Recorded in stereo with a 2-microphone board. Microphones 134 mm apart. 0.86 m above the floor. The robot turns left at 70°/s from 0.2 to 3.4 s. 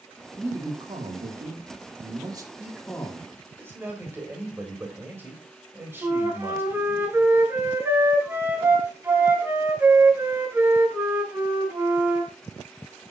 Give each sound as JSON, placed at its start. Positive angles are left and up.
{"t": 0.4, "sound": "a man speaking", "azimuth_deg": -10, "distance_m": 2.5}
{"t": 3.6, "sound": "a man speaking", "side_deg": -20, "distance_m": 3.5}
{"t": 6.0, "sound": "a flute", "side_deg": -15, "distance_m": 3.5}